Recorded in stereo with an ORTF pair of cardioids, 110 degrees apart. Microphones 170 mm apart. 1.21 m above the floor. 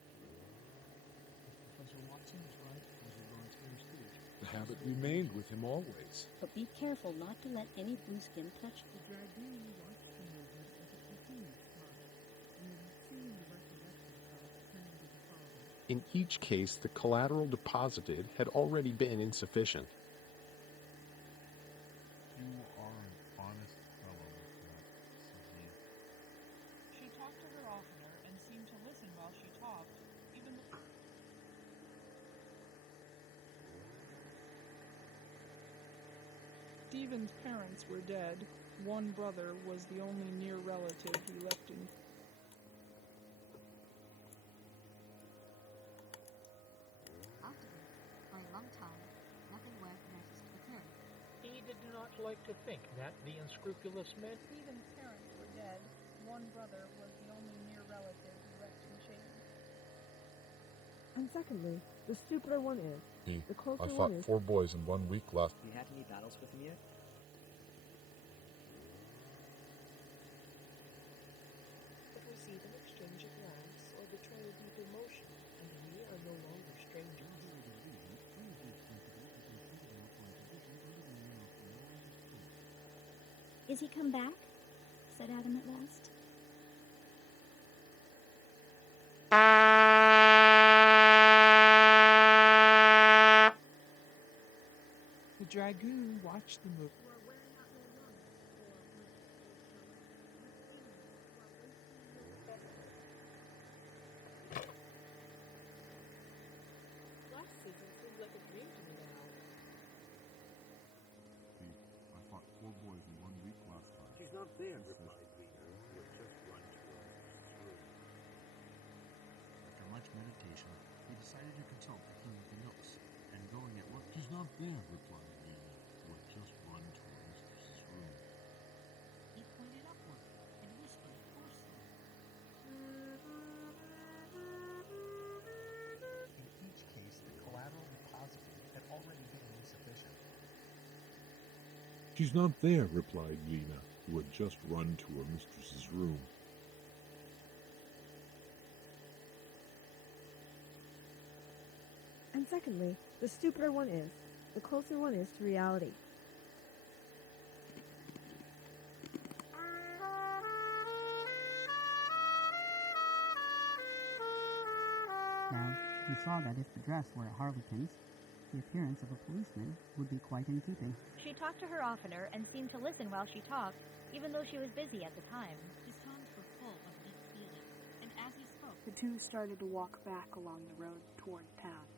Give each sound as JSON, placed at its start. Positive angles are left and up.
{"t": 1.5, "sound": "a man speaking", "azimuth_deg": 40}
{"t": 4.4, "sound": "a man speaking", "azimuth_deg": 35}
{"t": 6.4, "sound": "a woman speaking", "azimuth_deg": 40}
{"t": 8.9, "sound": "a woman speaking", "azimuth_deg": -15}
{"t": 15.9, "sound": "a man speaking", "azimuth_deg": 30}
{"t": 22.4, "sound": "a man speaking", "azimuth_deg": 60}
{"t": 26.9, "sound": "a woman speaking", "azimuth_deg": -40}
{"t": 30.7, "sound": "a piano", "azimuth_deg": -15}
{"t": 36.9, "sound": "a woman speaking", "azimuth_deg": -40}
{"t": 40.9, "sound": "crushing", "azimuth_deg": 35}
{"t": 47.4, "sound": "a woman speaking", "azimuth_deg": -25}
{"t": 51.4, "sound": "a man speaking", "azimuth_deg": 5}
{"t": 54.5, "sound": "a woman speaking", "azimuth_deg": -5}
{"t": 61.1, "sound": "a woman speaking", "azimuth_deg": 35}
{"t": 63.3, "sound": "a man speaking", "azimuth_deg": -35}
{"t": 65.6, "sound": "a man speaking", "azimuth_deg": 55}
{"t": 72.1, "sound": "a woman speaking", "azimuth_deg": 45}
{"t": 77.2, "sound": "a man speaking", "azimuth_deg": -50}
{"t": 83.7, "sound": "a woman speaking", "azimuth_deg": 35}
{"t": 89.3, "sound": "a trumpet", "azimuth_deg": 0}
{"t": 95.4, "sound": "a woman speaking", "azimuth_deg": 65}
{"t": 97.0, "sound": "a woman speaking", "azimuth_deg": 20}
{"t": 102.5, "sound": "a drawer", "azimuth_deg": 60}
{"t": 107.3, "sound": "a woman speaking", "azimuth_deg": 30}
{"t": 111.6, "sound": "a man speaking", "azimuth_deg": -15}
{"t": 114.2, "sound": "a man speaking", "azimuth_deg": 15}
{"t": 119.6, "sound": "a man speaking", "azimuth_deg": -65}
{"t": 124.1, "sound": "a man speaking", "azimuth_deg": 35}
{"t": 129.3, "sound": "a man speaking", "azimuth_deg": -40}
{"t": 132.6, "sound": "a flute", "azimuth_deg": 5}
{"t": 136.4, "sound": "a man speaking", "azimuth_deg": 20}
{"t": 142.2, "sound": "a man speaking", "azimuth_deg": -40}
{"t": 152.3, "sound": "a woman speaking", "azimuth_deg": 70}
{"t": 157.7, "sound": "chewing", "azimuth_deg": 60}
{"t": 159.5, "sound": "a trumpet", "azimuth_deg": 20}
{"t": 165.5, "sound": "a man speaking", "azimuth_deg": -20}
{"t": 171.2, "sound": "a woman speaking", "azimuth_deg": -10}
{"t": 175.9, "sound": "a woman speaking", "azimuth_deg": 35}
{"t": 178.9, "sound": "a woman speaking", "azimuth_deg": -15}